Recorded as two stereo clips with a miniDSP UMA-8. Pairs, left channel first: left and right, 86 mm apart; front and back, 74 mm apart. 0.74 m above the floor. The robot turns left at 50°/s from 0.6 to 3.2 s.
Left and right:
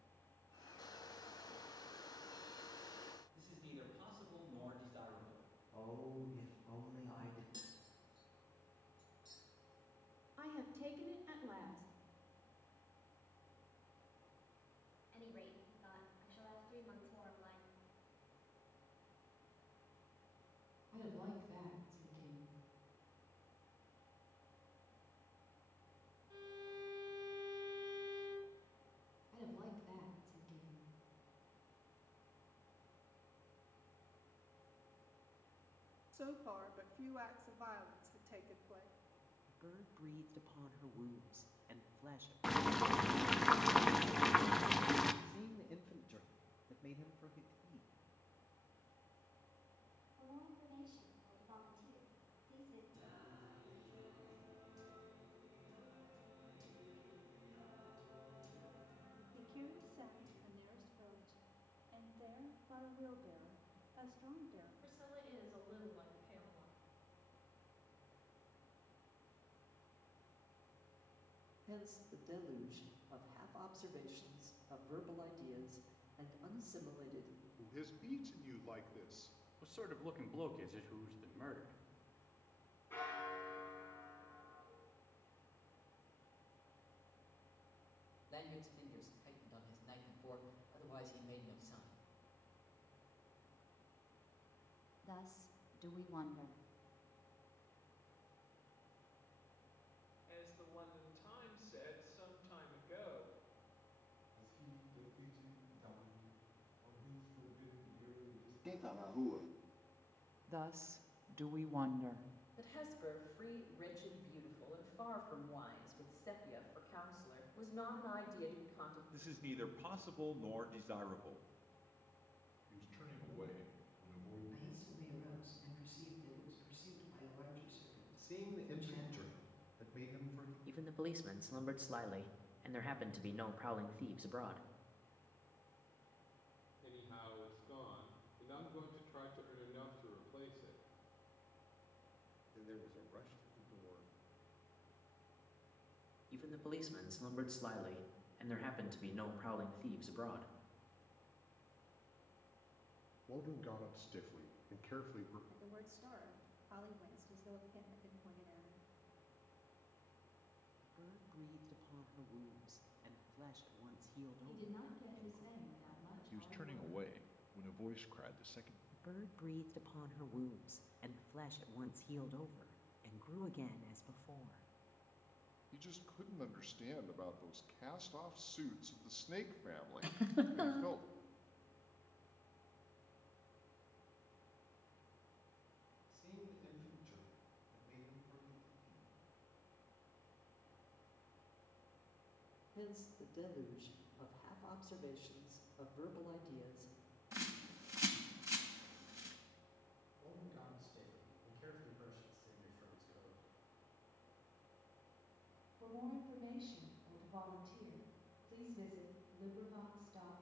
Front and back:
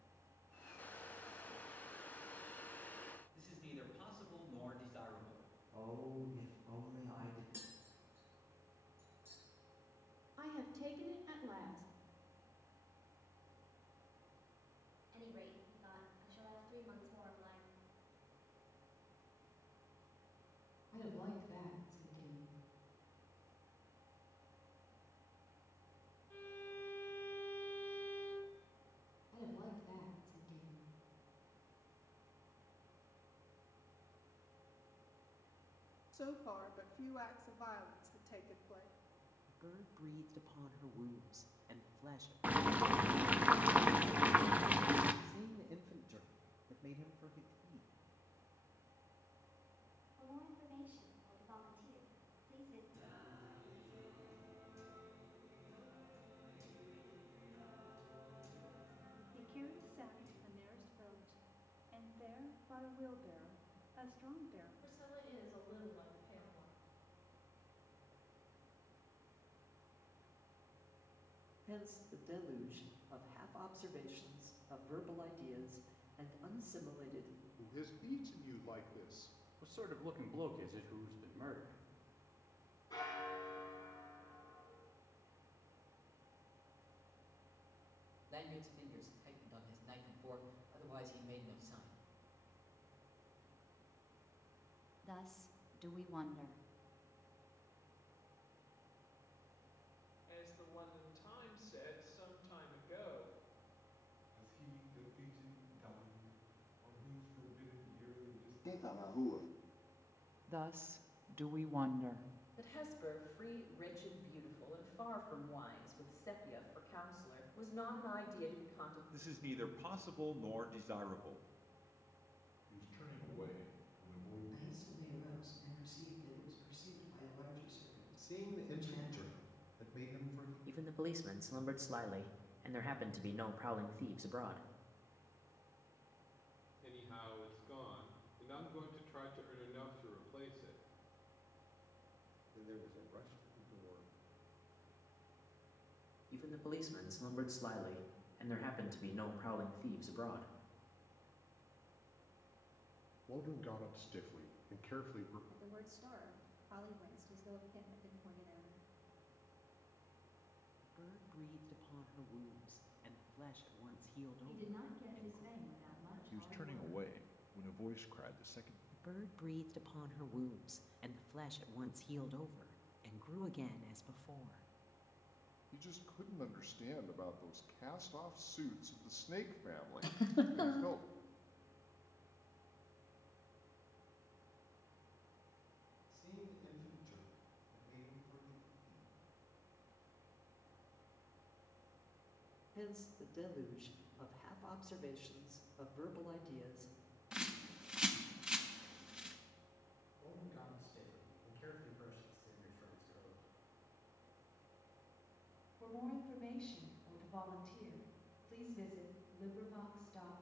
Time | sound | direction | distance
3.3 | a man speaking | 75° right | 4.5 m
5.7 | a man speaking | 155° left | 5 m
7.5 | tapping | 125° right | 5.5 m
10.4 | a woman speaking | 150° right | 2.5 m
15.1 | a woman speaking | 160° left | 4 m
20.9 | a woman speaking | 35° right | 7 m
26.3 | a violin | 60° right | 0.9 m
29.3 | a woman speaking | straight ahead | 7 m
36.1 | a woman speaking | 35° right | 1.2 m
39.5 | a woman speaking | 150° right | 0.9 m
42.4 | boiling | 170° left | 0.5 m
45.2 | a man speaking | 160° left | 0.8 m
50.2 | a woman speaking | 115° right | 5 m
52.9 | singing | 135° right | 7 m
59.3 | a woman speaking | 110° right | 1.6 m
64.8 | a woman speaking | 15° right | 4.5 m
71.7 | a man speaking | 125° right | 1.9 m
77.6 | a man speaking | 5° left | 1.4 m
79.6 | a man speaking | 175° right | 1.4 m
82.9 | a bell | 25° left | 6 m
88.3 | a man speaking | 135° left | 3 m
95.0 | a woman speaking | 85° left | 1.0 m
100.3 | a woman speaking | 30° left | 3 m
104.3 | a man speaking | 110° right | 6 m
108.7 | a man speaking | 10° right | 0.6 m
110.5 | a woman speaking | 135° right | 0.7 m
112.6 | a woman speaking | 40° left | 3 m
119.1 | a man speaking | 145° right | 1.1 m
122.7 | a man speaking | straight ahead | 3 m
124.5 | a man speaking | 20° left | 6.5 m
128.2 | a man speaking | 25° left | 3.5 m
130.7 | a man speaking | 155° right | 1.1 m
136.8 | a man speaking | 70° left | 1.8 m
142.5 | a man speaking | 175° left | 2.5 m
146.3 | a man speaking | 10° left | 1.6 m
153.3 | a man speaking | 45° left | 0.9 m
155.5 | a woman speaking | 145° right | 1.8 m
160.8 | a woman speaking | 65° right | 1.0 m
164.4 | a woman speaking | 125° left | 5 m
166.3 | a man speaking | 25° left | 0.6 m
168.9 | a woman speaking | 85° left | 0.6 m
175.7 | a man speaking | 10° left | 0.8 m
180.0 | a giggle | 20° right | 0.8 m
186.1 | a man speaking | 15° right | 7.5 m
192.8 | a man speaking | 80° left | 2 m
197.3 | a bird | 110° right | 1.2 m
200.2 | a man speaking | 50° right | 7 m
205.8 | a woman speaking | 80° right | 5.5 m